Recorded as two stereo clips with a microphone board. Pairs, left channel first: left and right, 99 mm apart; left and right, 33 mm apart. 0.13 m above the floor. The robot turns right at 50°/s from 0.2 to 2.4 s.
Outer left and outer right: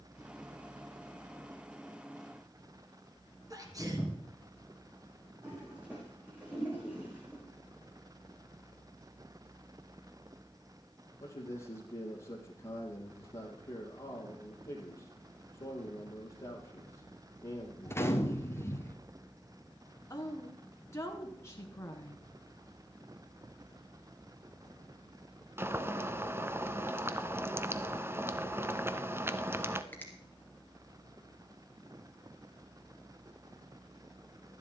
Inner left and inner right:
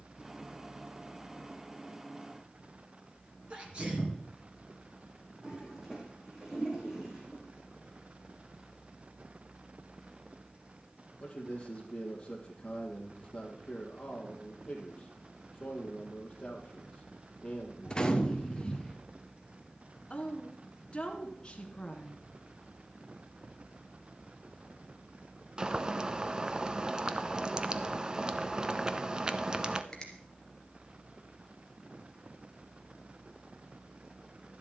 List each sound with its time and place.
3.5 s a sneeze: 35° right (ahead or behind), 2.5 m
5.4 s a toilet flushing: 15° right (ahead or behind), 4 m
11.2 s a man speaking: 30° left (ahead or behind), 3.5 m
17.9 s a gunshot: 25° left (ahead or behind), 1.1 m
20.1 s a woman speaking: 30° left (ahead or behind), 1.2 m
25.6 s boiling: 25° right (ahead or behind), 0.7 m
29.9 s a finger snap: 20° left (ahead or behind), 2.5 m